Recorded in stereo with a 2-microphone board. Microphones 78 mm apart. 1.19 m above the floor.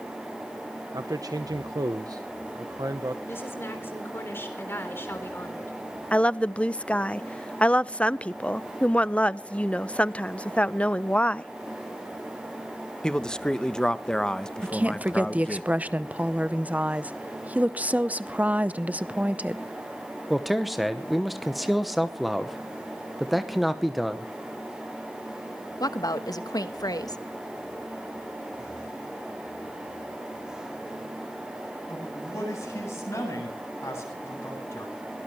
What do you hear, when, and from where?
0.9 s a man speaking: 55° right (ahead or behind), 0.9 m
3.2 s a woman speaking: 30° left (ahead or behind), 4 m
6.1 s a woman speaking: 15° left (ahead or behind), 0.5 m
13.0 s a man speaking: 10° left (ahead or behind), 0.7 m
14.6 s a woman speaking: 20° right (ahead or behind), 0.8 m
20.3 s a man speaking: centre (ahead or behind), 0.9 m
25.8 s a woman speaking: 55° left (ahead or behind), 1.2 m
31.9 s a man speaking: 35° left (ahead or behind), 9 m